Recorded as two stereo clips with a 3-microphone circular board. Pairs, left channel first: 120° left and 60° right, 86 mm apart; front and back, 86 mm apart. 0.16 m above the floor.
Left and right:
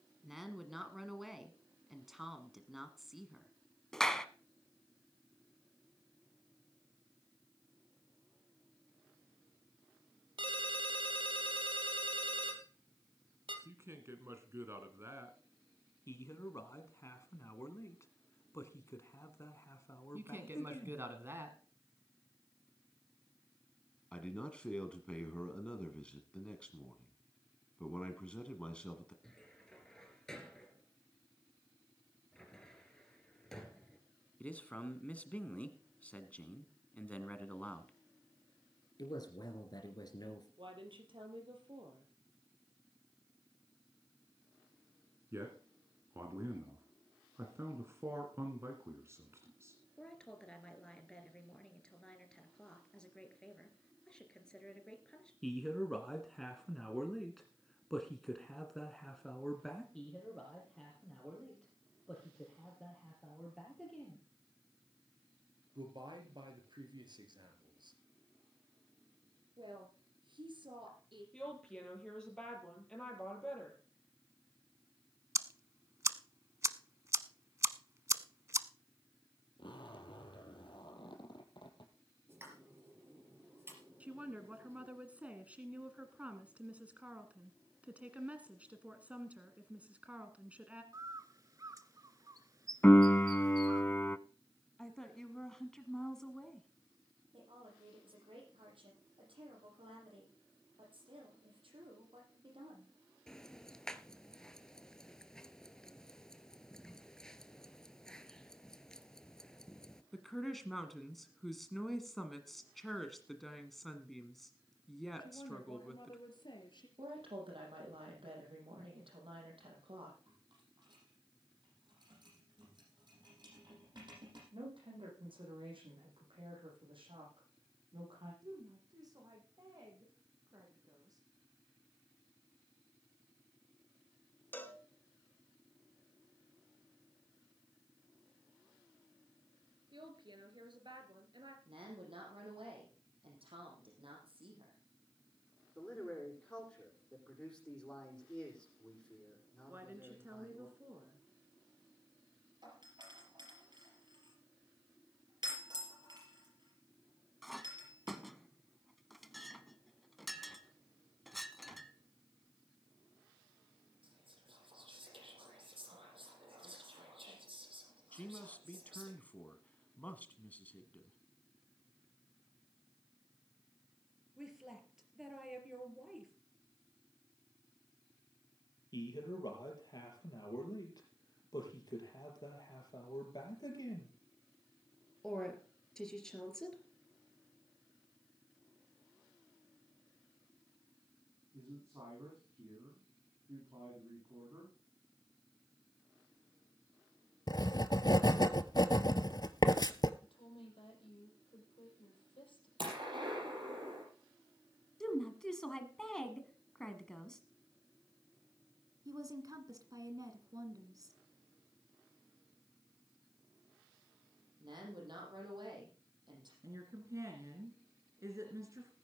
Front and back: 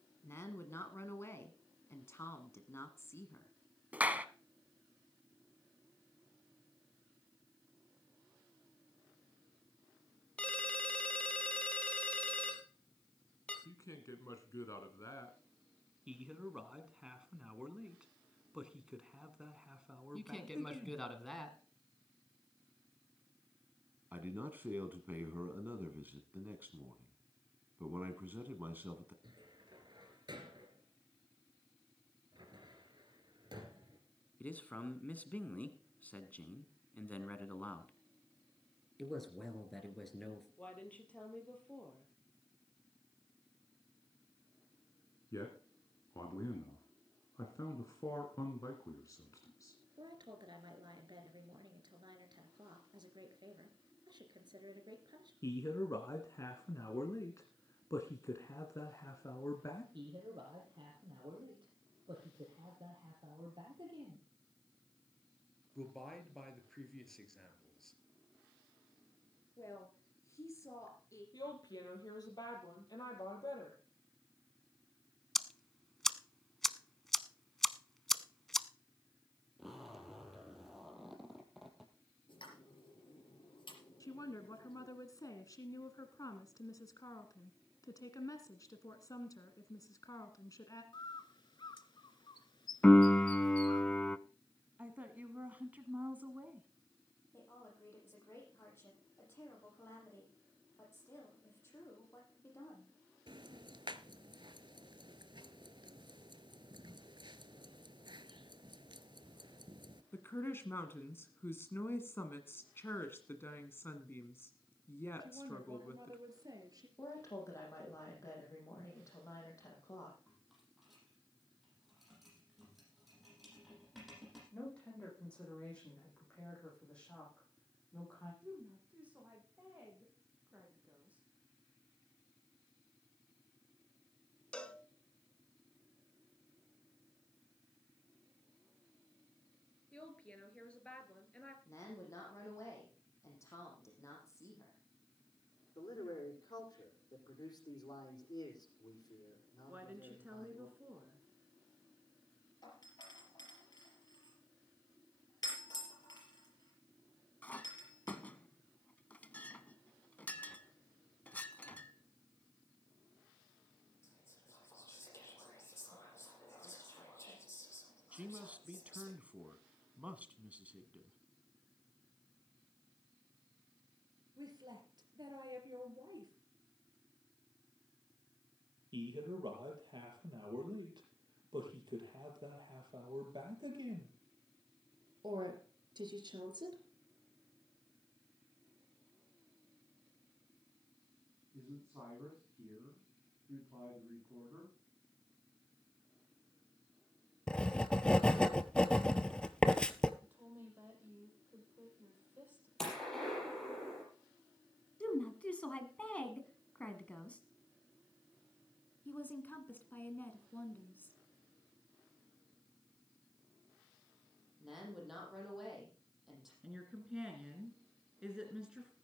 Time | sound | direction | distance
0.2 | a woman speaking | 25° left | 1.3 m
3.9 | a clap | 170° right | 0.8 m
10.4 | a ringtone | 75° right | 1.7 m
13.7 | a man speaking | 20° right | 1.8 m
16.1 | a man speaking | 110° left | 1.4 m
20.1 | a man speaking | 80° right | 1.8 m
24.1 | a man speaking | 175° left | 1.2 m
29.2 | a cupboard door | 160° right | 2 m
34.4 | a man speaking | 60° left | 1.3 m
39.0 | a man speaking | 85° left | 2 m
40.6 | a woman speaking | 75° right | 3.5 m
45.3 | a man speaking | 20° right | 1.8 m
50.0 | a woman speaking | 160° right | 3 m
55.4 | a man speaking | 35° left | 1.4 m
59.9 | a man speaking | 150° right | 4 m
65.8 | a man speaking | 85° right | 3 m
69.6 | a woman speaking | 50° right | 3 m
71.3 | a woman speaking | 40° left | 4.5 m
75.3 | ticking | 80° right | 0.6 m
79.6 | a zipper | 95° left | 2.5 m
82.3 | a pop | straight ahead | 4 m
84.0 | a woman speaking | 5° left | 1.4 m
90.9 | a bird | 15° right | 0.7 m
92.8 | a piano | 65° left | 0.5 m
94.8 | a woman speaking | 170° right | 1.1 m
97.3 | a woman speaking | 60° right | 7 m
103.3 | ticking | 160° right | 0.7 m
110.1 | a woman speaking | 35° left | 1.3 m
115.2 | a woman speaking | 145° left | 2.5 m
117.0 | a woman speaking | 50° right | 6.5 m
120.3 | a rattle | 90° right | 6.5 m
124.5 | a woman speaking | 75° right | 8 m
128.4 | a woman speaking | 105° right | 6.5 m
134.5 | a cowbell | 70° left | 1.0 m
139.9 | a woman speaking | 75° right | 3 m
141.7 | a woman speaking | 55° right | 5.5 m
145.8 | a man speaking | 45° left | 6.5 m
149.7 | a woman speaking | 120° right | 2.0 m
152.6 | a doorbell | 35° right | 5 m
157.4 | a clink | 30° left | 0.8 m
164.0 | whispering | 60° right | 6 m
168.1 | a man speaking | 145° left | 1.2 m
174.4 | a woman speaking | 145° right | 3.5 m
178.9 | a man speaking | 155° left | 4.5 m
185.2 | a woman speaking | 160° right | 3 m
191.5 | a man speaking | 115° right | 10 m
197.5 | writing | 80° left | 0.7 m
200.2 | a woman speaking | 115° left | 5 m
202.8 | a gunshot | 85° right | 6 m
205.0 | a woman speaking | 50° left | 1.2 m
209.1 | a woman speaking | 55° right | 2.0 m
214.6 | a woman speaking | 95° right | 6.5 m
216.6 | a woman speaking | 100° right | 2 m